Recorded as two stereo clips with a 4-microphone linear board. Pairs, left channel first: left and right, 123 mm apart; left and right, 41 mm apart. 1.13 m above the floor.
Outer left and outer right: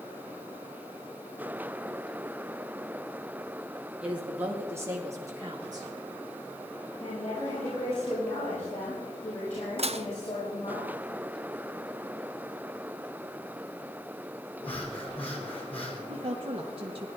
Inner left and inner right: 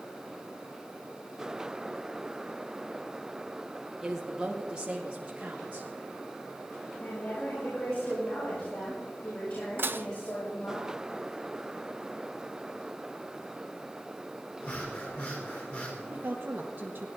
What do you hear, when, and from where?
4.0 s a woman speaking: 10° right (ahead or behind), 1.9 m; by 5.9 s 35° right (ahead or behind), 2 m
7.0 s a woman speaking: 65° left (ahead or behind), 8 m
9.8 s dishes clattering: 60° right (ahead or behind), 0.7 m
14.6 s breathing: 50° left (ahead or behind), 3.5 m
16.1 s a woman speaking: 45° right (ahead or behind), 1.3 m